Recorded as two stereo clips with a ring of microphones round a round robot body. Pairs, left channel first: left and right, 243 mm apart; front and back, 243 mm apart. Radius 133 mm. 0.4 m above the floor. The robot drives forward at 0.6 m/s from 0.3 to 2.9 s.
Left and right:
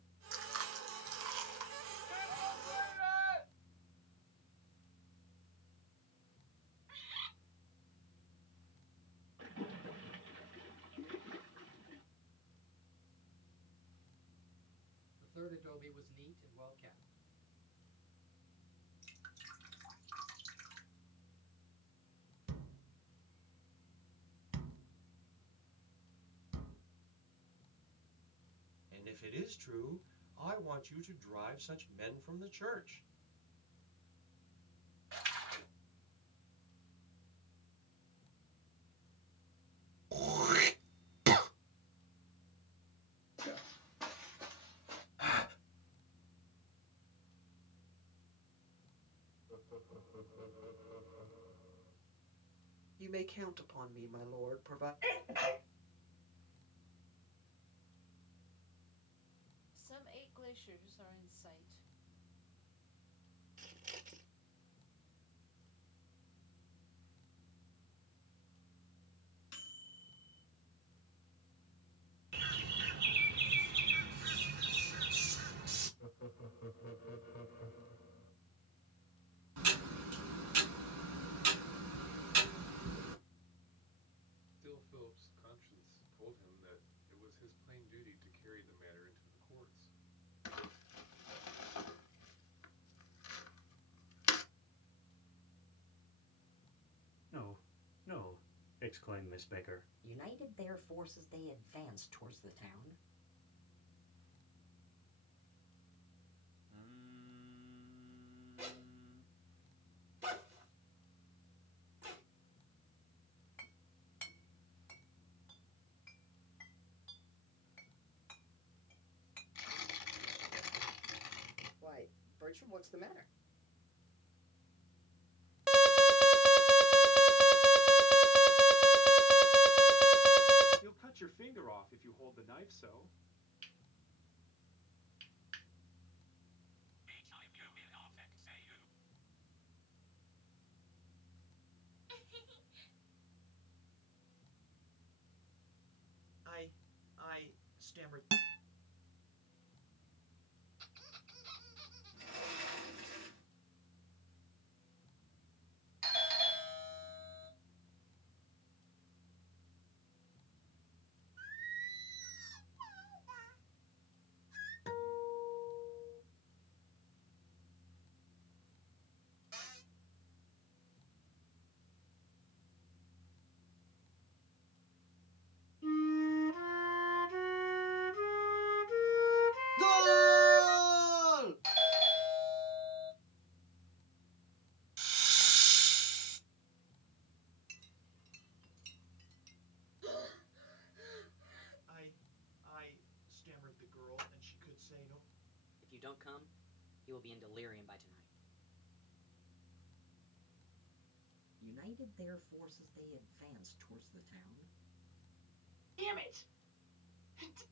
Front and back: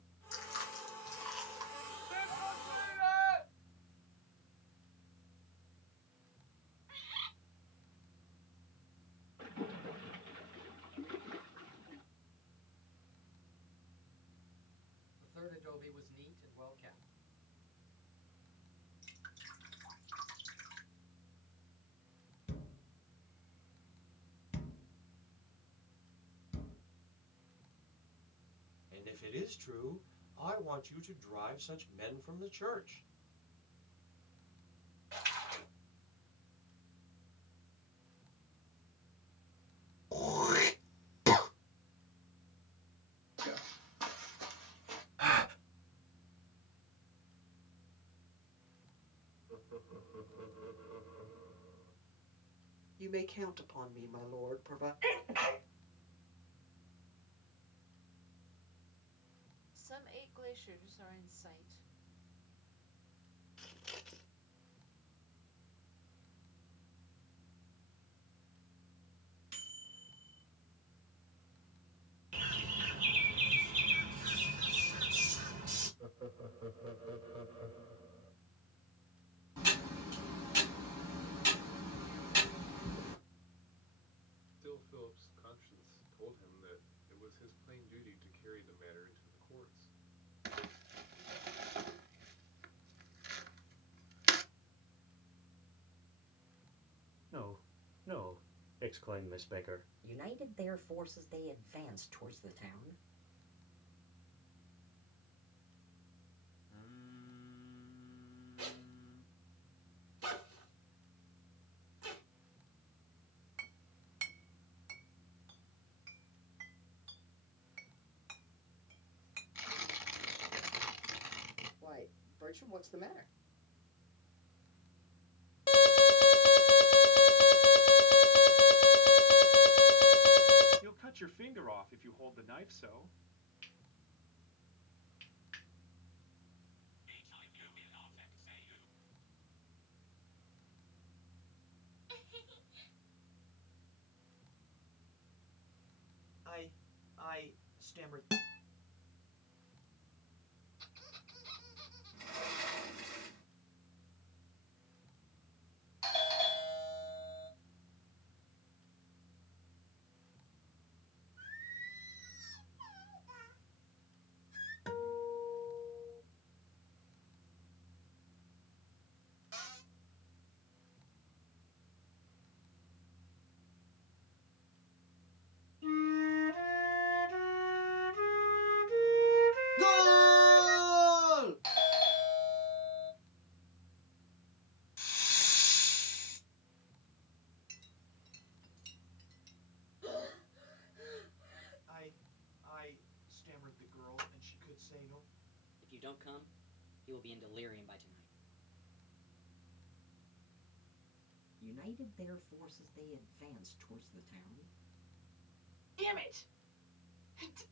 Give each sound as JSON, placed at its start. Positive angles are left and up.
{"t": 0.3, "sound": "chewing", "azimuth_deg": -50, "distance_m": 0.9}
{"t": 2.1, "sound": "a shout", "azimuth_deg": -150, "distance_m": 2.5}
{"t": 6.9, "sound": "a bird", "azimuth_deg": -140, "distance_m": 1.0}
{"t": 9.4, "sound": "a splash", "azimuth_deg": -125, "distance_m": 2.5}
{"t": 15.2, "sound": "a man speaking", "azimuth_deg": -135, "distance_m": 3.0}
{"t": 19.0, "sound": "dripping", "azimuth_deg": -125, "distance_m": 3.0}
{"t": 22.5, "sound": "a thud", "azimuth_deg": -70, "distance_m": 0.7}
{"t": 28.9, "sound": "a man speaking", "azimuth_deg": -130, "distance_m": 2.0}
{"t": 35.1, "sound": "a splash", "azimuth_deg": -130, "distance_m": 3.0}
{"t": 40.1, "sound": "throat clearing", "azimuth_deg": -75, "distance_m": 0.8}
{"t": 43.4, "sound": "footsteps", "azimuth_deg": 170, "distance_m": 1.0}
{"t": 45.2, "sound": "a gasp", "azimuth_deg": 145, "distance_m": 0.8}
{"t": 49.5, "sound": "laughter", "azimuth_deg": -160, "distance_m": 1.8}
{"t": 53.0, "sound": "a woman speaking", "azimuth_deg": -135, "distance_m": 1.8}
{"t": 55.0, "sound": "a sneeze", "azimuth_deg": -165, "distance_m": 2.5}
{"t": 59.8, "sound": "a woman speaking", "azimuth_deg": 155, "distance_m": 1.8}
{"t": 63.6, "sound": "scissors", "azimuth_deg": -85, "distance_m": 0.7}
{"t": 69.5, "sound": "a microwave", "azimuth_deg": 135, "distance_m": 1.9}
{"t": 72.3, "sound": "a bird", "azimuth_deg": -130, "distance_m": 0.8}
{"t": 76.0, "sound": "laughter", "azimuth_deg": 120, "distance_m": 1.3}
{"t": 79.6, "sound": "ticking", "azimuth_deg": -105, "distance_m": 2.0}
{"t": 84.6, "sound": "a man speaking", "azimuth_deg": -140, "distance_m": 3.0}
{"t": 90.5, "sound": "crumpling", "azimuth_deg": 130, "distance_m": 0.7}
{"t": 97.3, "sound": "a man speaking", "azimuth_deg": 115, "distance_m": 1.1}
{"t": 100.0, "sound": "a man speaking", "azimuth_deg": 145, "distance_m": 1.8}
{"t": 106.7, "sound": "singing", "azimuth_deg": -60, "distance_m": 0.9}
{"t": 108.6, "sound": "a zipper", "azimuth_deg": -170, "distance_m": 2.5}
{"t": 113.6, "sound": "a clink", "azimuth_deg": 175, "distance_m": 1.7}
{"t": 119.5, "sound": "tearing paper", "azimuth_deg": 100, "distance_m": 1.0}
{"t": 121.8, "sound": "a man speaking", "azimuth_deg": -135, "distance_m": 1.4}
{"t": 125.7, "sound": "an alarm", "azimuth_deg": -10, "distance_m": 0.8}
{"t": 130.8, "sound": "a man speaking", "azimuth_deg": 165, "distance_m": 1.1}
{"t": 133.6, "sound": "cutlery clinking", "azimuth_deg": -95, "distance_m": 1.5}
{"t": 137.1, "sound": "whispering", "azimuth_deg": -5, "distance_m": 0.9}
{"t": 142.1, "sound": "a giggle", "azimuth_deg": -135, "distance_m": 3.0}
{"t": 146.4, "sound": "a man speaking", "azimuth_deg": -100, "distance_m": 1.9}
{"t": 148.3, "sound": "a guitar", "azimuth_deg": -95, "distance_m": 0.7}
{"t": 150.8, "sound": "a squeak", "azimuth_deg": -125, "distance_m": 2.5}
{"t": 152.1, "sound": "a sliding door", "azimuth_deg": -160, "distance_m": 2.0}
{"t": 156.0, "sound": "a doorbell", "azimuth_deg": -110, "distance_m": 2.0}
{"t": 161.4, "sound": "singing", "azimuth_deg": -115, "distance_m": 1.1}
{"t": 164.9, "sound": "a guitar", "azimuth_deg": 90, "distance_m": 1.5}
{"t": 169.5, "sound": "a cupboard door", "azimuth_deg": -140, "distance_m": 2.5}
{"t": 175.8, "sound": "a flute", "azimuth_deg": 135, "distance_m": 1.9}
{"t": 179.8, "sound": "a shout", "azimuth_deg": -120, "distance_m": 2.5}
{"t": 181.6, "sound": "a doorbell", "azimuth_deg": -130, "distance_m": 1.4}
{"t": 185.0, "sound": "a hiss", "azimuth_deg": -80, "distance_m": 0.8}
{"t": 187.7, "sound": "a clink", "azimuth_deg": -125, "distance_m": 2.5}
{"t": 190.0, "sound": "breathing", "azimuth_deg": -100, "distance_m": 2.0}
{"t": 191.9, "sound": "a man speaking", "azimuth_deg": -140, "distance_m": 2.5}
{"t": 194.2, "sound": "a clap", "azimuth_deg": -150, "distance_m": 2.0}
{"t": 195.8, "sound": "a man speaking", "azimuth_deg": 175, "distance_m": 1.4}
{"t": 201.6, "sound": "a man speaking", "azimuth_deg": -110, "distance_m": 2.5}
{"t": 206.0, "sound": "a shout", "azimuth_deg": -155, "distance_m": 3.0}